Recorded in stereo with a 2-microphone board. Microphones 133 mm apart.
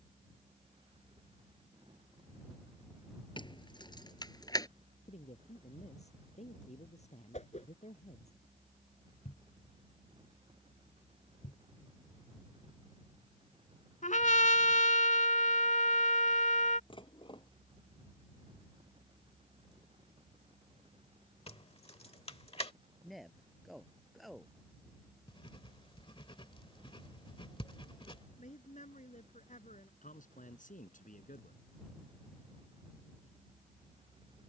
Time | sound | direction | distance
3.4 | keys jangling | 40° left (ahead or behind) | ?
5.1 | a man speaking | 55° left (ahead or behind) | ?
7.3 | a whoosh | 60° left (ahead or behind) | ?
9.2 | a thud | 70° left (ahead or behind) | ?
14.0 | a trumpet | 70° left (ahead or behind) | ?
16.9 | dishes clattering | 40° left (ahead or behind) | ?
21.5 | keys jangling | 50° left (ahead or behind) | ?
23.0 | a man speaking | centre (ahead or behind) | ?
25.3 | writing | 40° left (ahead or behind) | ?
28.4 | a woman speaking | 65° left (ahead or behind) | ?
30.0 | a man speaking | 80° left | ?